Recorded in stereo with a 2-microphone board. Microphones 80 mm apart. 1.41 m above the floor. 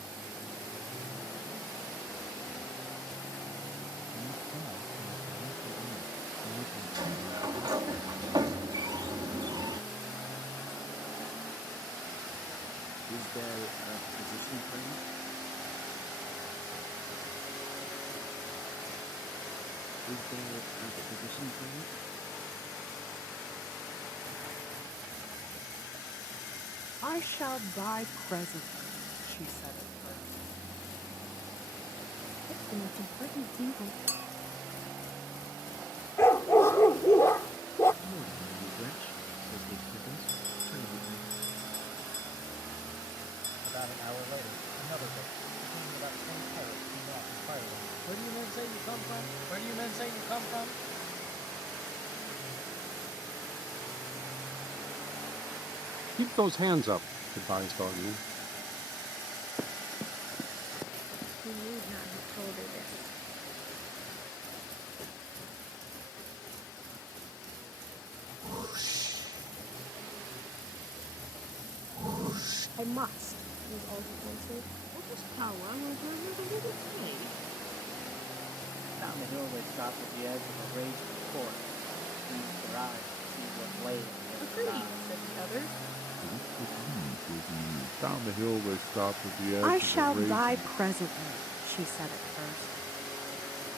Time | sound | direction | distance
4.1 | a man speaking | 30° right (ahead or behind) | ?
6.9 | a sliding door | 60° right (ahead or behind) | ?
13.1 | a man speaking | 30° left (ahead or behind) | ?
20.1 | a man speaking | 20° left (ahead or behind) | ?
27.0 | a woman speaking | 30° left (ahead or behind) | ?
32.5 | a woman speaking | 5° left (ahead or behind) | ?
34.1 | a clink | 30° right (ahead or behind) | ?
36.2 | a dog barking | 35° left (ahead or behind) | ?
38.0 | a man speaking | 20° left (ahead or behind) | ?
40.3 | a bell | 85° right | ?
43.6 | a man speaking | 75° right (ahead or behind) | ?
48.1 | a man speaking | 60° left (ahead or behind) | ?
49.5 | a man speaking | 10° left (ahead or behind) | ?
56.2 | a man speaking | 70° right (ahead or behind) | ?
59.6 | running footsteps | 10° right (ahead or behind) | ?
61.4 | a woman speaking | 5° left (ahead or behind) | ?
68.4 | a whoosh | 60° right (ahead or behind) | ?
72.8 | a woman speaking | 40° right (ahead or behind) | ?
74.9 | a woman speaking | 90° right | ?
79.0 | a man speaking | 35° right (ahead or behind) | ?
84.4 | a woman speaking | 25° left (ahead or behind) | ?
86.2 | a man speaking | 45° left (ahead or behind) | ?
88.0 | a man speaking | 35° right (ahead or behind) | ?
89.6 | a woman speaking | 30° right (ahead or behind) | ?